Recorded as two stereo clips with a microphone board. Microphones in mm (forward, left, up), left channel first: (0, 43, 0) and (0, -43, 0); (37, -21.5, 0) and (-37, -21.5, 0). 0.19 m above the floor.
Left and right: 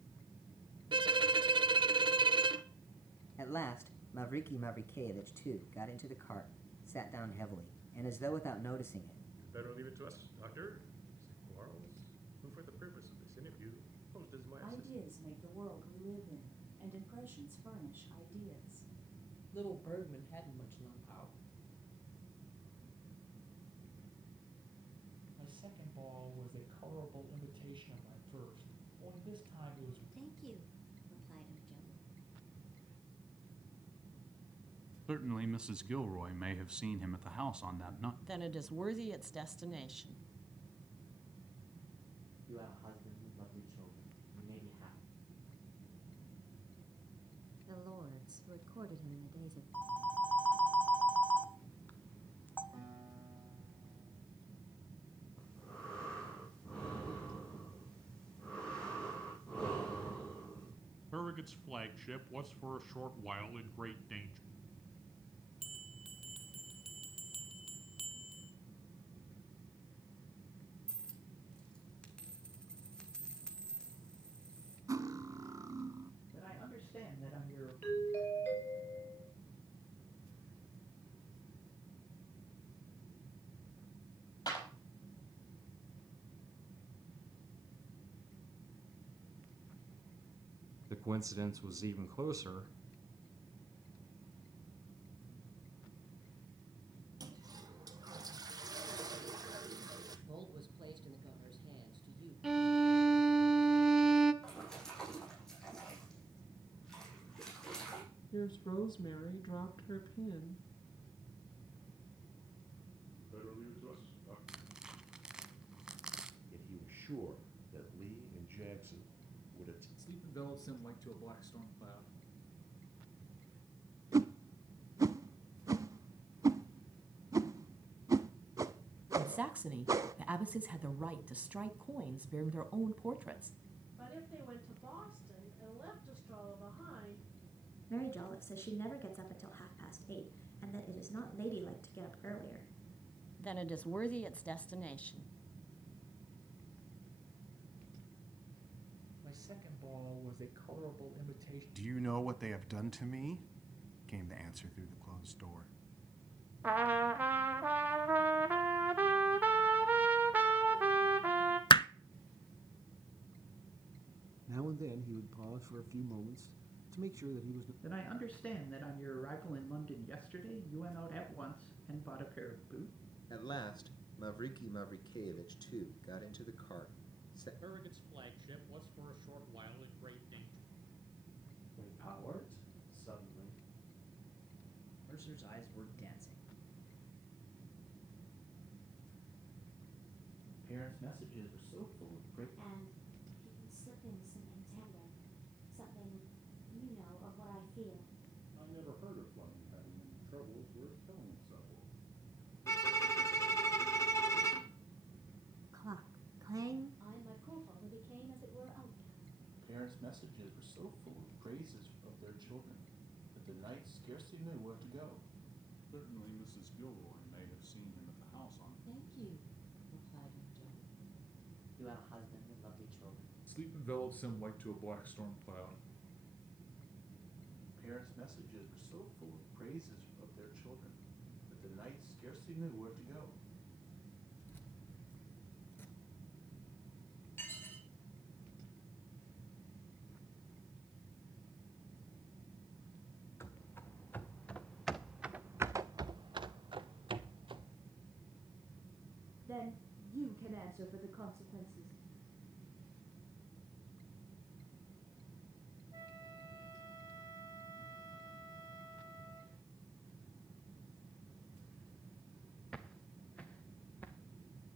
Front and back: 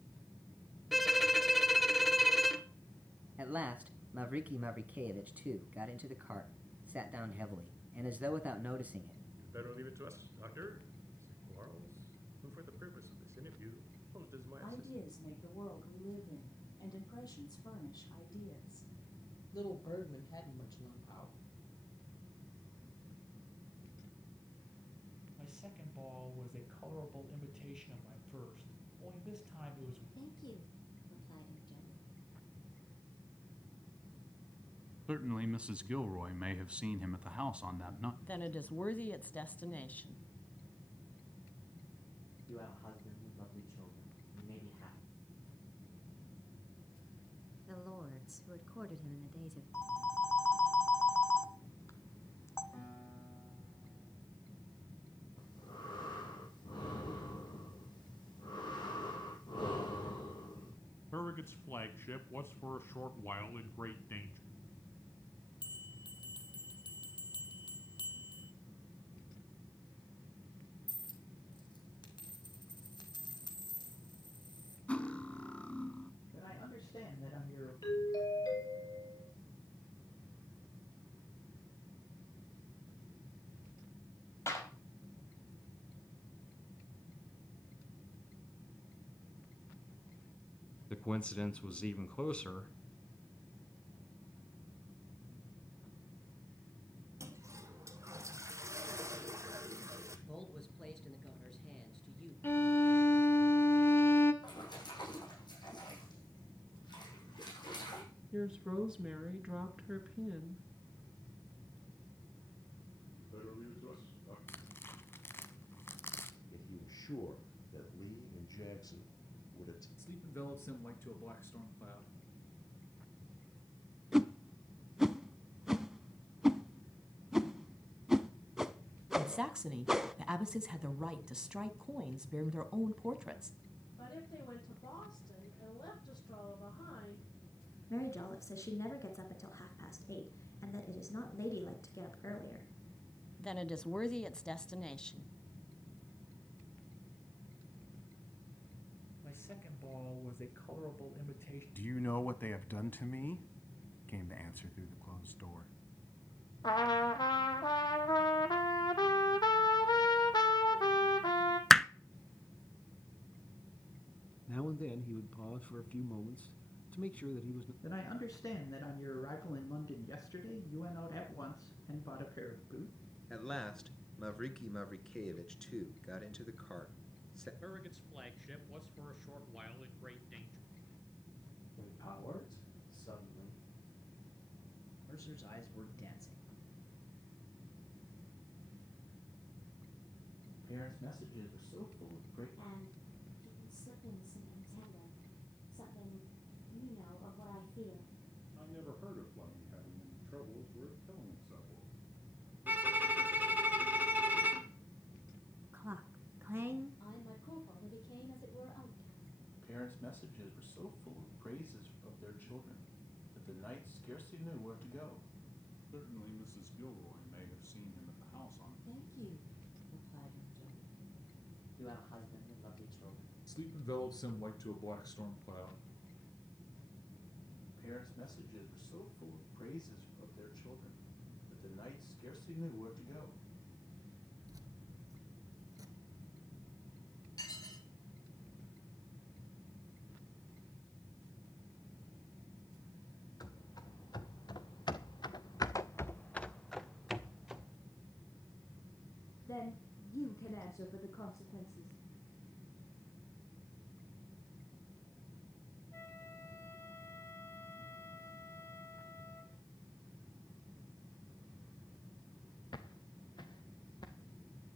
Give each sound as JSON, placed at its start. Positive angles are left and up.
{"t": 0.9, "sound": "a violin", "azimuth_deg": -90, "distance_m": 1.0}
{"t": 3.4, "sound": "a man speaking", "azimuth_deg": 125, "distance_m": 1.3}
{"t": 9.4, "sound": "a man speaking", "azimuth_deg": -135, "distance_m": 2.5}
{"t": 14.6, "sound": "a woman speaking", "azimuth_deg": -25, "distance_m": 7.5}
{"t": 19.5, "sound": "a woman speaking", "azimuth_deg": 25, "distance_m": 4.0}
{"t": 25.4, "sound": "a man speaking", "azimuth_deg": -100, "distance_m": 4.0}
{"t": 30.1, "sound": "a woman speaking", "azimuth_deg": 5, "distance_m": 4.5}
{"t": 35.1, "sound": "a man speaking", "azimuth_deg": -145, "distance_m": 1.0}
{"t": 38.2, "sound": "a woman speaking", "azimuth_deg": -15, "distance_m": 1.0}
{"t": 42.5, "sound": "a man speaking", "azimuth_deg": -40, "distance_m": 6.0}
{"t": 47.7, "sound": "a woman speaking", "azimuth_deg": -90, "distance_m": 1.8}
{"t": 49.7, "sound": "a phone ringing", "azimuth_deg": 30, "distance_m": 1.3}
{"t": 52.7, "sound": "a guitar", "azimuth_deg": -45, "distance_m": 8.0}
{"t": 55.4, "sound": "breathing", "azimuth_deg": 10, "distance_m": 5.0}
{"t": 61.1, "sound": "a man speaking", "azimuth_deg": 5, "distance_m": 1.1}
{"t": 65.6, "sound": "a bell", "azimuth_deg": -5, "distance_m": 1.6}
{"t": 70.9, "sound": "a dropped coin", "azimuth_deg": 10, "distance_m": 2.5}
{"t": 74.9, "sound": "cutlery clinking", "azimuth_deg": -70, "distance_m": 1.0}
{"t": 76.3, "sound": "a man speaking", "azimuth_deg": 20, "distance_m": 6.5}
{"t": 77.8, "sound": "a doorbell", "azimuth_deg": 30, "distance_m": 5.0}
{"t": 84.5, "sound": "a clap", "azimuth_deg": 50, "distance_m": 5.5}
{"t": 90.9, "sound": "a man speaking", "azimuth_deg": -70, "distance_m": 1.8}
{"t": 97.2, "sound": "a toilet flushing", "azimuth_deg": -130, "distance_m": 1.7}
{"t": 100.3, "sound": "a man speaking", "azimuth_deg": -80, "distance_m": 3.5}
{"t": 102.4, "sound": "a violin", "azimuth_deg": -15, "distance_m": 1.1}
{"t": 104.4, "sound": "a splash", "azimuth_deg": 5, "distance_m": 7.0}
{"t": 108.3, "sound": "a woman speaking", "azimuth_deg": 100, "distance_m": 2.0}
{"t": 113.1, "sound": "a man speaking", "azimuth_deg": -5, "distance_m": 4.5}
{"t": 114.5, "sound": "tearing paper", "azimuth_deg": -15, "distance_m": 1.4}
{"t": 116.5, "sound": "a man speaking", "azimuth_deg": -30, "distance_m": 3.5}
{"t": 120.0, "sound": "a man speaking", "azimuth_deg": 55, "distance_m": 3.5}
{"t": 124.1, "sound": "a whoosh", "azimuth_deg": -100, "distance_m": 0.8}
{"t": 129.2, "sound": "a woman speaking", "azimuth_deg": -120, "distance_m": 1.6}
{"t": 134.0, "sound": "a woman speaking", "azimuth_deg": -20, "distance_m": 10.0}
{"t": 137.9, "sound": "a woman speaking", "azimuth_deg": 35, "distance_m": 2.5}
{"t": 143.4, "sound": "a woman speaking", "azimuth_deg": 60, "distance_m": 1.0}
{"t": 149.2, "sound": "a man speaking", "azimuth_deg": -55, "distance_m": 4.0}
{"t": 151.8, "sound": "a man speaking", "azimuth_deg": -5, "distance_m": 1.0}
{"t": 156.6, "sound": "a trumpet", "azimuth_deg": -20, "distance_m": 1.6}
{"t": 161.7, "sound": "hammering", "azimuth_deg": 85, "distance_m": 0.5}
{"t": 164.5, "sound": "a man speaking", "azimuth_deg": -65, "distance_m": 1.4}
{"t": 167.8, "sound": "a man speaking", "azimuth_deg": 20, "distance_m": 2.5}
{"t": 173.3, "sound": "a man speaking", "azimuth_deg": 80, "distance_m": 2.0}
{"t": 177.6, "sound": "a man speaking", "azimuth_deg": -95, "distance_m": 2.5}
{"t": 181.8, "sound": "a man speaking", "azimuth_deg": 15, "distance_m": 7.5}
{"t": 185.1, "sound": "a man speaking", "azimuth_deg": 40, "distance_m": 4.0}
{"t": 190.5, "sound": "a man speaking", "azimuth_deg": 20, "distance_m": 4.0}
{"t": 192.6, "sound": "a woman speaking", "azimuth_deg": 0, "distance_m": 5.0}
{"t": 198.6, "sound": "a man speaking", "azimuth_deg": -95, "distance_m": 3.5}
{"t": 202.7, "sound": "a violin", "azimuth_deg": 125, "distance_m": 2.5}
{"t": 205.6, "sound": "a woman speaking", "azimuth_deg": -120, "distance_m": 1.8}
{"t": 207.0, "sound": "a woman speaking", "azimuth_deg": -30, "distance_m": 5.5}
{"t": 209.5, "sound": "a man speaking", "azimuth_deg": -65, "distance_m": 6.5}
{"t": 215.9, "sound": "a man speaking", "azimuth_deg": 50, "distance_m": 4.0}
{"t": 218.9, "sound": "a woman speaking", "azimuth_deg": 50, "distance_m": 6.5}
{"t": 221.8, "sound": "a man speaking", "azimuth_deg": -15, "distance_m": 6.5}
{"t": 223.5, "sound": "a man speaking", "azimuth_deg": 20, "distance_m": 3.5}
{"t": 227.7, "sound": "a man speaking", "azimuth_deg": -10, "distance_m": 10.0}
{"t": 234.4, "sound": "keys jangling", "azimuth_deg": 150, "distance_m": 1.8}
{"t": 237.4, "sound": "dishes clattering", "azimuth_deg": 25, "distance_m": 2.5}
{"t": 243.4, "sound": "running footsteps", "azimuth_deg": 30, "distance_m": 2.0}
{"t": 249.5, "sound": "a woman speaking", "azimuth_deg": -35, "distance_m": 2.0}
{"t": 255.9, "sound": "a flute", "azimuth_deg": -55, "distance_m": 5.0}
{"t": 262.7, "sound": "footsteps", "azimuth_deg": 10, "distance_m": 1.5}